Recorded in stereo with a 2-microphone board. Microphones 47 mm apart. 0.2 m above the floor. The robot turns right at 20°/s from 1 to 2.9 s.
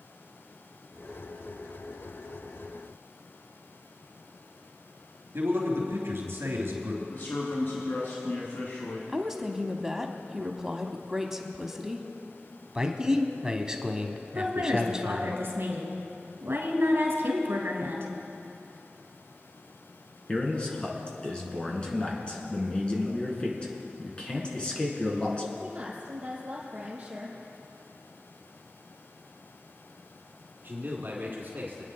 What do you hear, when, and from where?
5.3 s a man speaking: 60° right (ahead or behind), 3.5 m
7.1 s a man speaking: 55° left (ahead or behind), 2.5 m
9.1 s a woman speaking: 5° right (ahead or behind), 1.1 m
12.8 s a man speaking: 15° right (ahead or behind), 1.1 m
14.3 s a woman speaking: 55° right (ahead or behind), 2.5 m
20.3 s a man speaking: 25° left (ahead or behind), 3 m
25.6 s a woman speaking: 15° right (ahead or behind), 4 m
30.6 s a man speaking: 45° right (ahead or behind), 2 m